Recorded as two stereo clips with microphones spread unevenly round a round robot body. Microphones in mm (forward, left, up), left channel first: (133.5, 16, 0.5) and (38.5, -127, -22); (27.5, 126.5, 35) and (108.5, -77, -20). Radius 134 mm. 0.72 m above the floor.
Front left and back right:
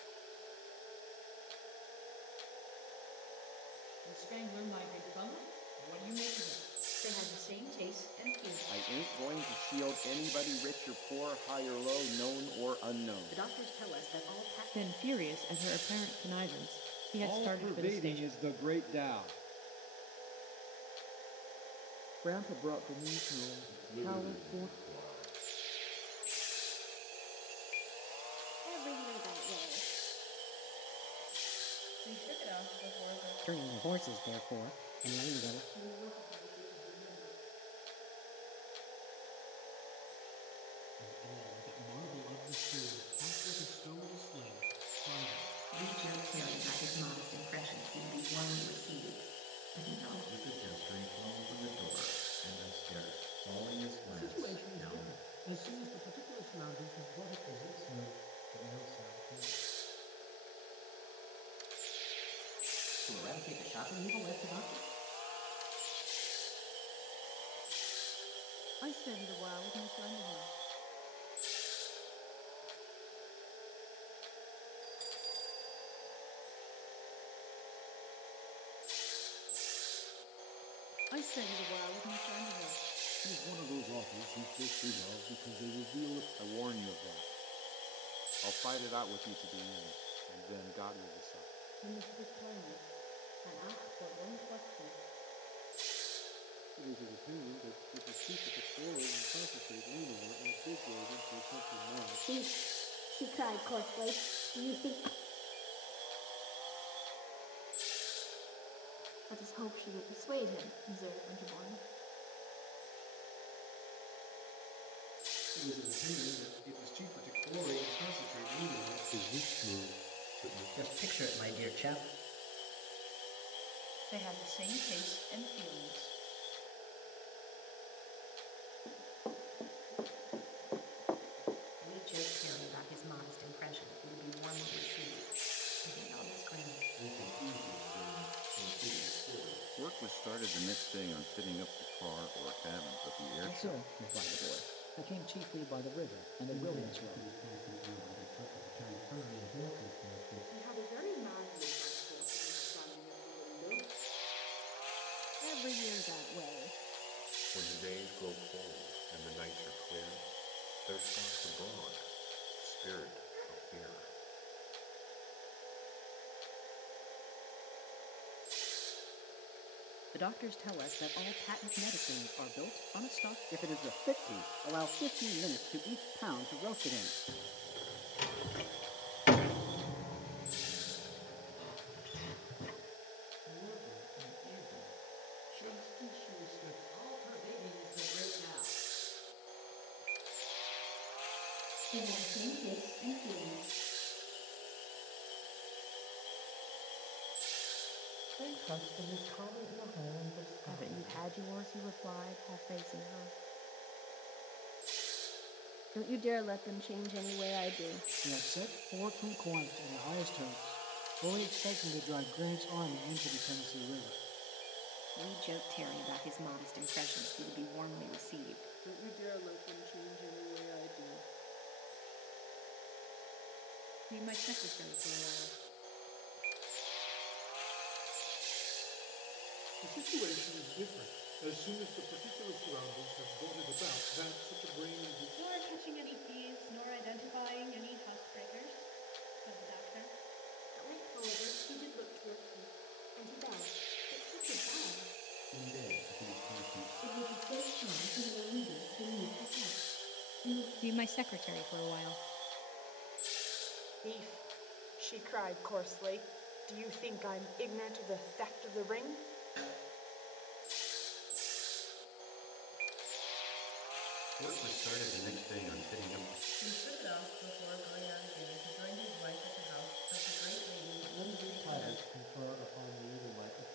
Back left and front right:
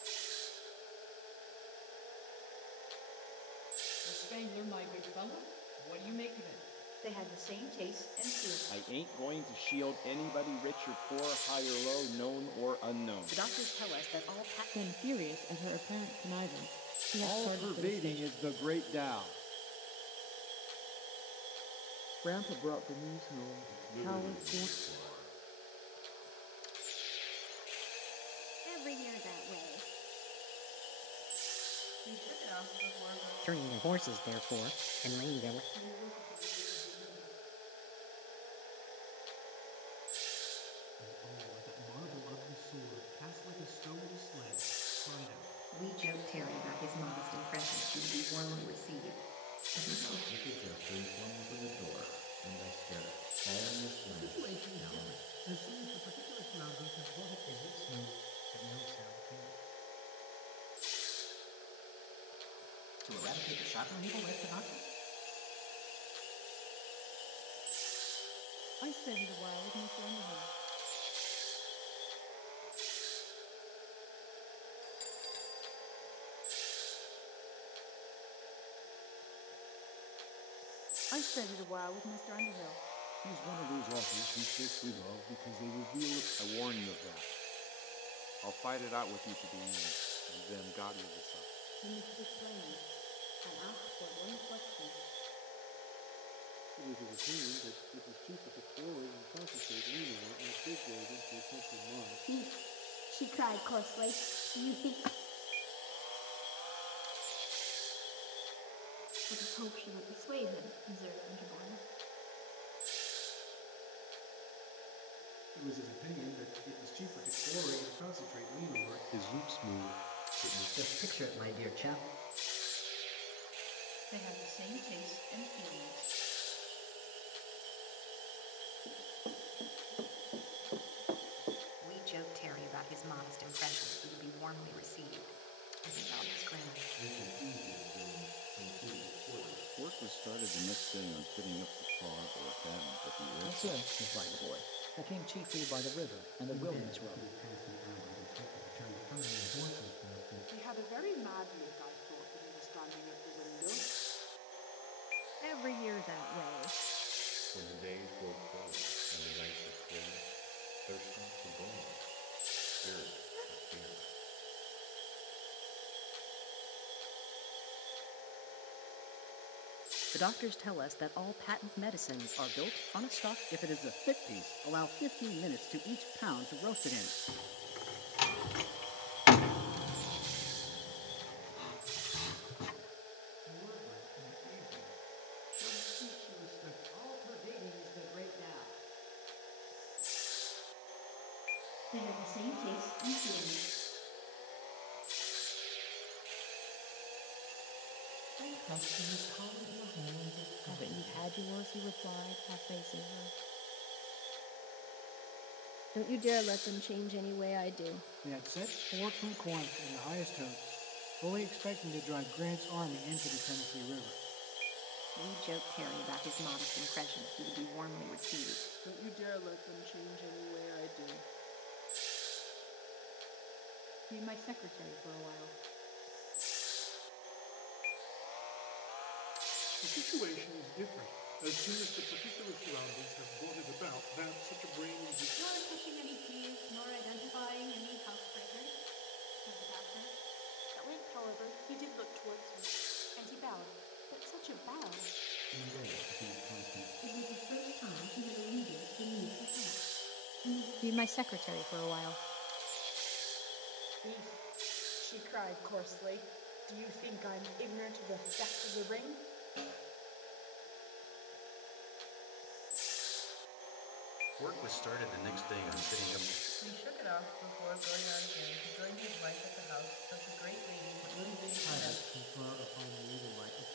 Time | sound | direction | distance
4.0 | a woman speaking | straight behind | 4 m
7.0 | a woman speaking | 150° right | 3 m
8.7 | a man speaking | 170° right | 0.8 m
13.3 | a woman speaking | 85° left | 1.7 m
14.7 | a woman speaking | 110° right | 0.7 m
17.2 | a man speaking | 140° right | 0.8 m
22.2 | a woman speaking | 160° right | 0.7 m
23.7 | a man speaking | 175° left | 9 m
28.6 | a woman speaking | 165° left | 1.6 m
32.0 | a woman speaking | 85° right | 5 m
33.4 | a man speaking | 75° left | 0.5 m
35.7 | a woman speaking | straight behind | 8 m
41.0 | a man speaking | 75° right | 10 m
45.7 | a woman speaking | 155° right | 8 m
50.3 | a man speaking | 145° right | 8.5 m
54.1 | a man speaking | 65° right | 8 m
57.5 | a man speaking | 165° left | 3 m
63.0 | a man speaking | 140° left | 5 m
68.8 | a woman speaking | 175° left | 1.1 m
74.8 | a bell | 175° left | 3.5 m
81.1 | a woman speaking | 25° left | 1.2 m
83.2 | a man speaking | 175° right | 1.1 m
86.4 | a man speaking | 150° right | 0.6 m
91.8 | a woman speaking | 170° left | 2.5 m
96.8 | a man speaking | 120° right | 0.9 m
102.3 | a woman speaking | 155° left | 1.5 m
105.0 | a splash | 75° left | 0.5 m
109.3 | a woman speaking | 55° right | 7 m
115.5 | a man speaking | 120° right | 6.5 m
119.1 | a man speaking | 125° left | 1.5 m
120.8 | a man speaking | 115° right | 3.5 m
124.1 | a woman speaking | 35° right | 4 m
128.8 | running footsteps | 35° right | 3.5 m
131.8 | a woman speaking | 95° left | 3 m
137.0 | a man speaking | 110° right | 9.5 m
139.8 | a man speaking | 70° right | 0.8 m
143.4 | a man speaking | 5° left | 1.1 m
146.5 | a man speaking | 160° left | 7 m
149.1 | a man speaking | 115° left | 4.5 m
150.5 | a woman speaking | 105° left | 2.5 m
155.4 | a woman speaking | 120° left | 0.6 m
157.5 | a man speaking | 20° right | 2.5 m
163.3 | a gasp | 155° right | 3.5 m
170.1 | a woman speaking | 75° left | 0.6 m
173.5 | a man speaking | 155° left | 0.6 m
177.3 | a door slam | 120° left | 1.4 m
183.5 | a woman speaking | 75° right | 6 m
186.9 | a man speaking | 150° right | 7 m
191.9 | a woman speaking | 175° left | 9.5 m
198.4 | a woman speaking | 55° right | 3.5 m
200.7 | a woman speaking | 170° left | 0.8 m
205.9 | a woman speaking | 155° left | 0.5 m
208.2 | a man speaking | 115° right | 1.0 m
215.2 | a woman speaking | 135° right | 1.2 m
218.8 | a woman speaking | 80° left | 1.1 m
224.1 | a woman speaking | 140° right | 1.5 m
229.8 | a man speaking | 175° left | 2 m
235.4 | a woman speaking | 90° right | 6 m
240.8 | a woman speaking | 115° left | 2 m
245.5 | a man speaking | 95° right | 8 m
247.0 | a woman speaking | 150° left | 8.5 m
250.8 | a woman speaking | 25° left | 0.6 m
254.0 | a woman speaking | 40° right | 3 m
259.6 | a snare drum | 135° right | 4.5 m
264.4 | a man speaking | 105° left | 2.5 m
266.6 | a woman speaking | 110° left | 3.5 m
271.0 | a man speaking | 75° right | 5.5 m